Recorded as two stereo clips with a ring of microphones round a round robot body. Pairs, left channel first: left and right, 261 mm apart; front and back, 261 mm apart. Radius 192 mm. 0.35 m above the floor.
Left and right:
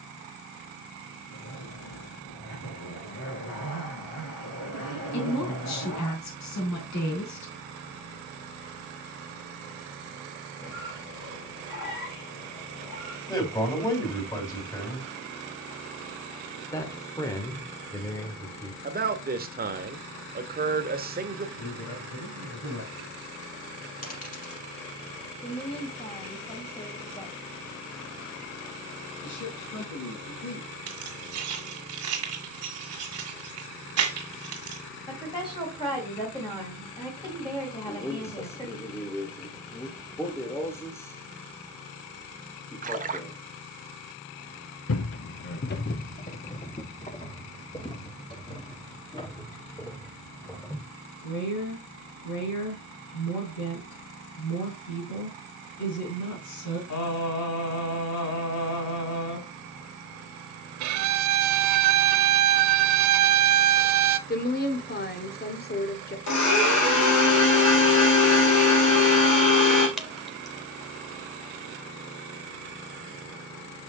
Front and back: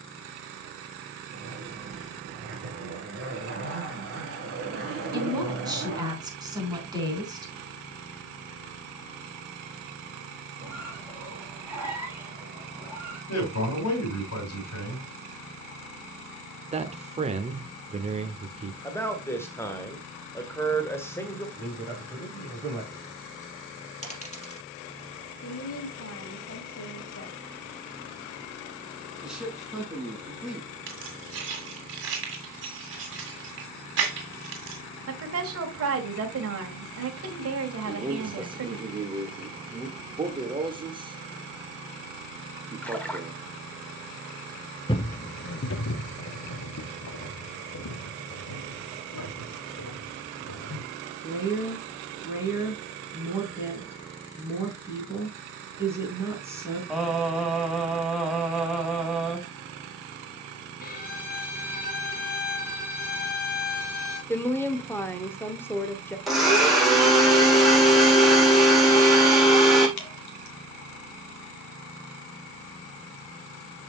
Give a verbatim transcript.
In what? She asked, somewhat dazed. They have gone away, replied Zucang. That friend, Valerian repeated. About this time occurred a single... The Union flag is headed towards the front. The ship's company complete. My professional pride was up in arms, and I couldn't bear to have a hand betrayed. Poderosas e papel. Grayer, grayer, more bent, more feeble. Is it not so? Uh... Dimly implying some sort of gesture.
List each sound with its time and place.
1.3 s a zipper: 140° left, 5 m
5.1 s a woman speaking: 105° left, 4.5 m
10.6 s a squeak: 95° left, 4.5 m
13.3 s a man speaking: 15° left, 3.5 m
16.7 s a man speaking: 155° left, 1.1 m
18.8 s a man speaking: 75° right, 1.2 m
21.6 s a man speaking: 100° left, 4 m
24.0 s a dropped coin: 65° left, 3.5 m
25.4 s a woman speaking: 25° left, 2.5 m
29.2 s a man speaking: 90° left, 5.5 m
30.9 s keys jangling: 130° right, 1.9 m
35.1 s a woman speaking: 165° left, 2 m
37.9 s a man speaking: 150° left, 1.1 m
42.8 s a splash: 80° right, 0.8 m
44.9 s footsteps: 70° left, 0.5 m; by 50.8 s 10° left, 3.5 m
51.2 s a woman speaking: 100° left, 5 m
56.9 s singing: 90° left, 2.5 m
60.8 s a violin: 70° right, 0.6 m
64.3 s a woman speaking: 75° left, 1.5 m
66.3 s a blender: 90° left, 4.5 m
70.0 s dripping: straight ahead, 2 m